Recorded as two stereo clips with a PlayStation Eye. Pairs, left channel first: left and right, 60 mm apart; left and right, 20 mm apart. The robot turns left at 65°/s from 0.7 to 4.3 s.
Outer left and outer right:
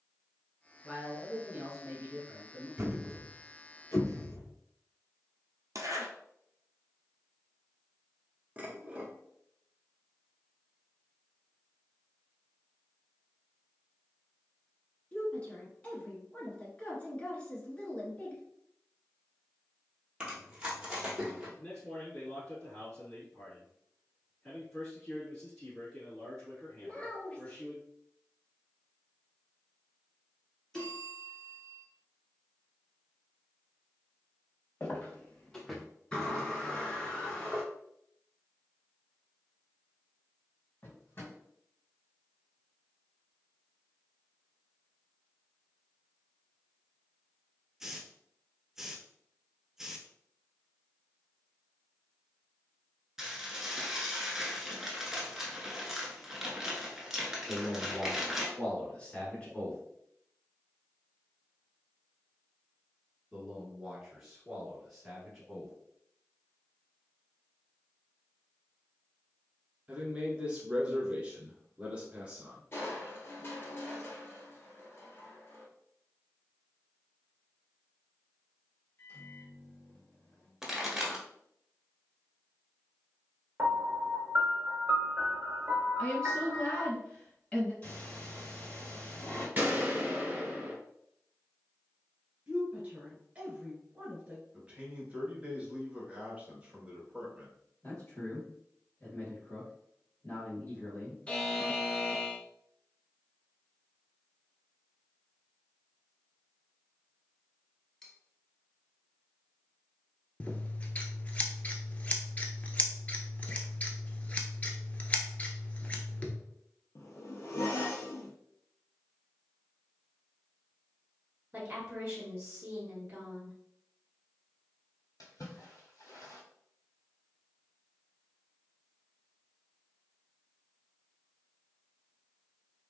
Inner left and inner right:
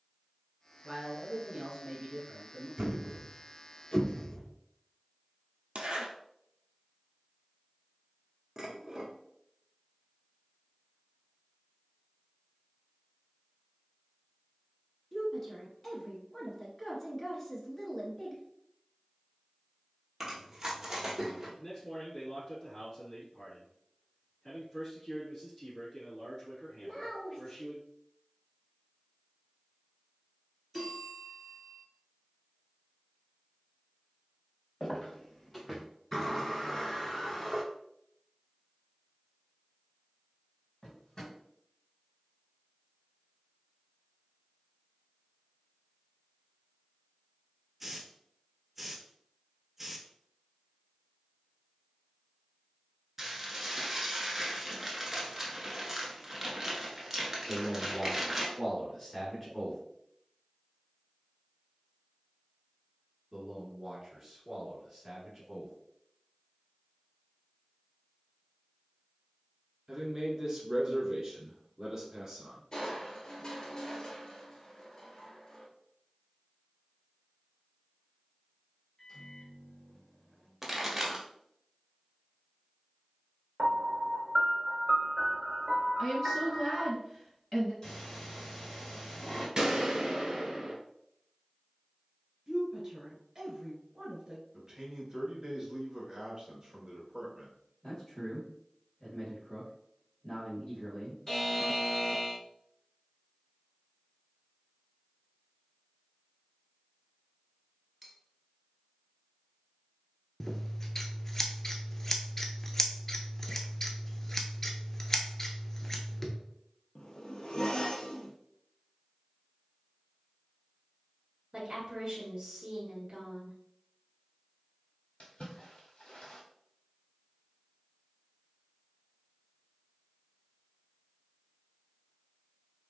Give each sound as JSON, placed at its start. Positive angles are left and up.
{"t": 0.8, "sound": "a man speaking", "azimuth_deg": -10, "distance_m": 2.0}
{"t": 2.8, "sound": "a thud", "side_deg": -20, "distance_m": 0.9}
{"t": 5.8, "sound": "a zipper", "side_deg": -65, "distance_m": 0.6}
{"t": 8.6, "sound": "dishes clattering", "side_deg": -25, "distance_m": 0.8}
{"t": 15.1, "sound": "a woman speaking", "side_deg": 20, "distance_m": 1.1}
{"t": 20.2, "sound": "chewing", "side_deg": -15, "distance_m": 1.3}
{"t": 21.6, "sound": "a man speaking", "side_deg": 15, "distance_m": 1.6}
{"t": 26.8, "sound": "a child speaking", "side_deg": 25, "distance_m": 1.6}
{"t": 30.7, "sound": "a bell", "side_deg": 10, "distance_m": 1.8}
{"t": 34.8, "sound": "footsteps", "side_deg": 30, "distance_m": 1.2}
{"t": 36.1, "sound": "a sliding door", "side_deg": 15, "distance_m": 1.8}
{"t": 40.8, "sound": "a drawer", "side_deg": 40, "distance_m": 1.7}
{"t": 47.8, "sound": "a hiss", "side_deg": -10, "distance_m": 0.6}
{"t": 53.2, "sound": "dishes clattering", "side_deg": -10, "distance_m": 0.8}
{"t": 57.5, "sound": "a man speaking", "side_deg": 20, "distance_m": 1.5}
{"t": 63.3, "sound": "a man speaking", "side_deg": -5, "distance_m": 1.5}
{"t": 69.9, "sound": "a man speaking", "side_deg": -20, "distance_m": 1.1}
{"t": 72.7, "sound": "crushing", "side_deg": 40, "distance_m": 1.0}
{"t": 79.0, "sound": "a microwave", "side_deg": 45, "distance_m": 1.3}
{"t": 80.6, "sound": "a pop", "side_deg": -10, "distance_m": 0.9}
{"t": 83.6, "sound": "a piano", "side_deg": -35, "distance_m": 1.1}
{"t": 86.0, "sound": "a woman speaking", "side_deg": 20, "distance_m": 1.2}
{"t": 87.8, "sound": "breathing", "side_deg": 30, "distance_m": 2.0}
{"t": 89.6, "sound": "a gunshot", "side_deg": -30, "distance_m": 1.5}
{"t": 92.5, "sound": "a woman speaking", "side_deg": -25, "distance_m": 1.4}
{"t": 94.5, "sound": "a man speaking", "side_deg": -20, "distance_m": 1.3}
{"t": 97.8, "sound": "a man speaking", "side_deg": 35, "distance_m": 1.5}
{"t": 101.3, "sound": "a buzzer", "side_deg": 20, "distance_m": 0.8}
{"t": 108.0, "sound": "cutlery clinking", "side_deg": 10, "distance_m": 0.7}
{"t": 110.4, "sound": "scissors", "side_deg": 25, "distance_m": 0.5}
{"t": 117.0, "sound": "a zipper", "side_deg": 60, "distance_m": 0.7}
{"t": 121.5, "sound": "a woman speaking", "side_deg": -25, "distance_m": 1.2}
{"t": 125.2, "sound": "a splash", "side_deg": 70, "distance_m": 1.0}